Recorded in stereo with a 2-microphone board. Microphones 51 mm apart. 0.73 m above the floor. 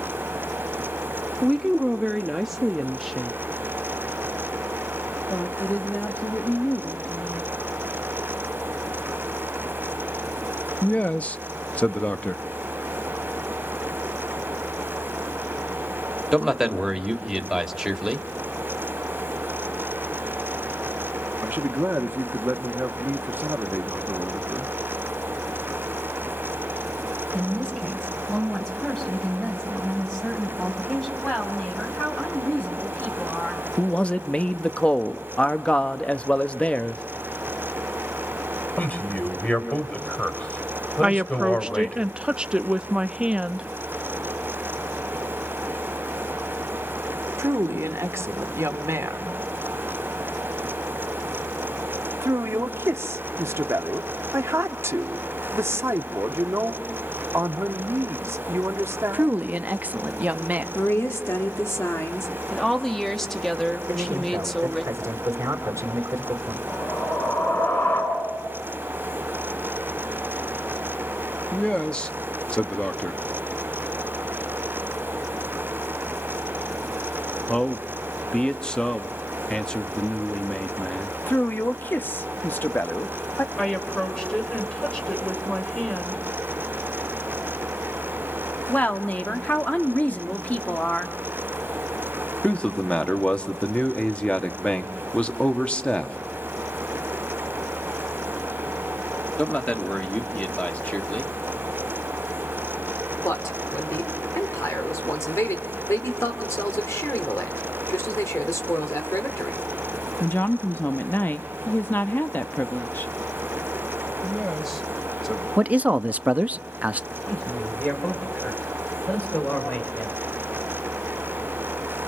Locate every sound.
1.4 s a woman speaking: 5° right (ahead or behind), 0.8 m
5.3 s a woman speaking: 40° left (ahead or behind), 1.0 m
10.8 s a man speaking: 25° left (ahead or behind), 0.5 m
16.3 s a man speaking: 10° right (ahead or behind), 1.8 m
21.4 s a man speaking: 45° right (ahead or behind), 1.3 m
27.3 s a woman speaking: 15° left (ahead or behind), 5.5 m
31.2 s a woman speaking: 40° left (ahead or behind), 5 m
33.8 s a man speaking: 20° left (ahead or behind), 0.7 m
38.8 s a man speaking: 30° left (ahead or behind), 2.5 m
41.0 s a woman speaking: 20° right (ahead or behind), 0.5 m
47.4 s a woman speaking: 65° right (ahead or behind), 1.6 m
52.2 s a man speaking: 60° right (ahead or behind), 1.2 m
59.1 s a woman speaking: 35° right (ahead or behind), 0.8 m
60.8 s a woman speaking: 60° left (ahead or behind), 2 m
62.5 s a woman speaking: 5° left (ahead or behind), 1.4 m
63.9 s a man speaking: 75° right (ahead or behind), 3 m
66.7 s a whoosh: 50° left (ahead or behind), 4.5 m
71.5 s a man speaking: 20° left (ahead or behind), 1.0 m
77.5 s a man speaking: 15° left (ahead or behind), 0.8 m
81.3 s a man speaking: 40° left (ahead or behind), 0.8 m
83.5 s a woman speaking: 20° left (ahead or behind), 3.5 m
88.7 s a woman speaking: 35° left (ahead or behind), 1.1 m
92.4 s a man speaking: 25° left (ahead or behind), 1.2 m
99.4 s a man speaking: 30° left (ahead or behind), 1.9 m
103.2 s a man speaking: 70° left (ahead or behind), 2.5 m
110.2 s a woman speaking: 40° left (ahead or behind), 0.6 m
114.2 s a man speaking: 5° right (ahead or behind), 3 m
115.6 s a man speaking: 30° right (ahead or behind), 0.5 m
117.2 s a man speaking: 35° left (ahead or behind), 3.5 m